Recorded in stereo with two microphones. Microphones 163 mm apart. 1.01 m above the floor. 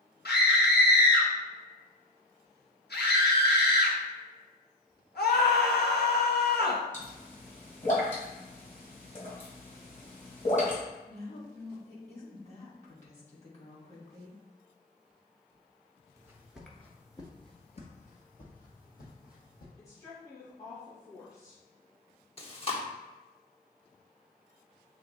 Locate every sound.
0.2 s a scream: 80° left, 1.0 m
6.9 s a pop: 50° left (ahead or behind), 2 m
11.1 s a woman speaking: 40° left (ahead or behind), 1.8 m
16.2 s footsteps: 20° right (ahead or behind), 1.0 m; by 19.7 s 70° left (ahead or behind), 2.5 m
19.8 s a woman speaking: 40° left (ahead or behind), 2 m
22.4 s chewing: 35° left (ahead or behind), 0.9 m